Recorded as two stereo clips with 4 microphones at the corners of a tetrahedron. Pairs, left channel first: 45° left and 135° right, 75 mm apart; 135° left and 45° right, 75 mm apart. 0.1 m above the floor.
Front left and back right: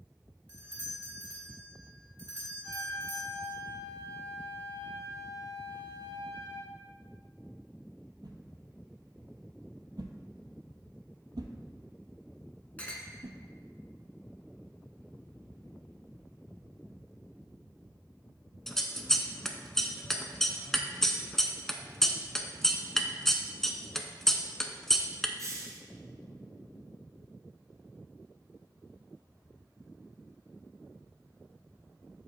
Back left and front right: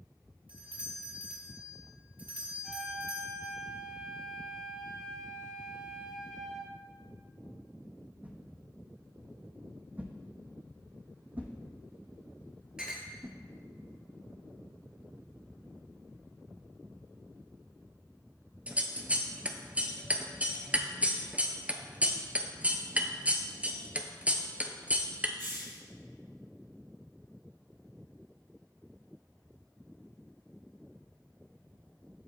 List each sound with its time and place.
0.5 s a doorbell: 105° right, 1.9 m
2.6 s a flute: 50° left, 1.2 m
8.2 s a whoosh: 115° right, 0.8 m
12.8 s a clink: 15° left, 1.1 m
18.7 s scissors: 30° right, 0.5 m
25.4 s a hiss: 100° right, 1.2 m